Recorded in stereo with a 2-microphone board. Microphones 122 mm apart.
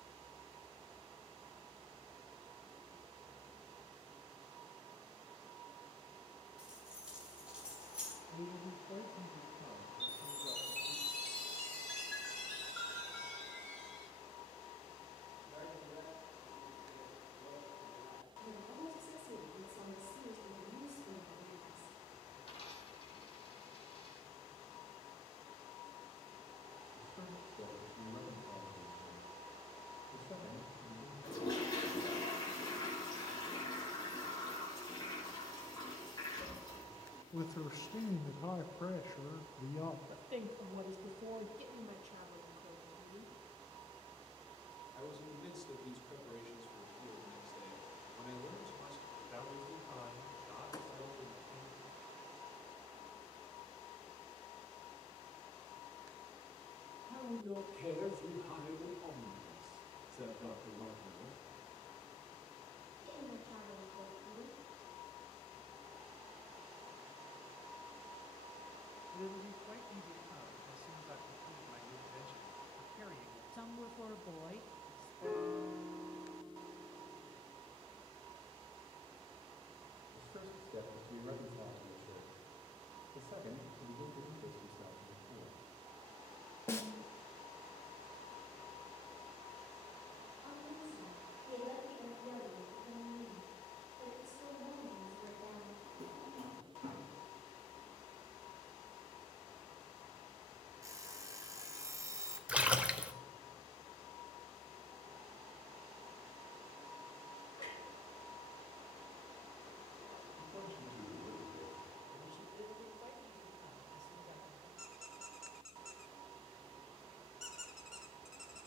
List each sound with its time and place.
6.6 s keys jangling: 10° right (ahead or behind), 5 m
8.3 s a man speaking: 50° left (ahead or behind), 1.3 m
10.0 s a chime: 5° left (ahead or behind), 4.5 m
15.4 s a man speaking: 30° right (ahead or behind), 5.5 m
18.4 s a woman speaking: 75° right (ahead or behind), 3.5 m
22.4 s a dropped coin: 50° left (ahead or behind), 4 m
27.0 s a man speaking: 40° left (ahead or behind), 2.0 m
31.2 s a toilet flushing: 35° left (ahead or behind), 4 m
37.3 s a man speaking: 30° left (ahead or behind), 0.7 m
40.1 s a woman speaking: 65° right (ahead or behind), 1.2 m
41.6 s a woman speaking: 65° right (ahead or behind), 1.7 m
45.0 s a man speaking: 5° left (ahead or behind), 2.5 m
49.2 s a man speaking: 5° right (ahead or behind), 3 m
50.7 s a thud: 30° left (ahead or behind), 1.1 m
57.1 s a man speaking: 5° right (ahead or behind), 3 m
63.0 s a woman speaking: 40° right (ahead or behind), 3 m
69.1 s a man speaking: 10° right (ahead or behind), 0.9 m
73.5 s a woman speaking: 10° left (ahead or behind), 0.6 m
75.2 s a piano: 10° right (ahead or behind), 0.6 m
80.1 s a man speaking: 45° right (ahead or behind), 2.5 m
86.7 s a snare drum: 20° left (ahead or behind), 0.9 m
90.4 s a woman speaking: 25° right (ahead or behind), 4.5 m
95.8 s a drawer: 55° right (ahead or behind), 3 m
100.8 s an alarm clock: 25° right (ahead or behind), 0.9 m
102.5 s a splash: 10° right (ahead or behind), 0.7 m
107.6 s a clunk: 35° left (ahead or behind), 4 m
110.4 s a man speaking: 35° right (ahead or behind), 3 m
112.5 s a man speaking: 70° right (ahead or behind), 3 m
114.8 s a squeak: 5° right (ahead or behind), 1.3 m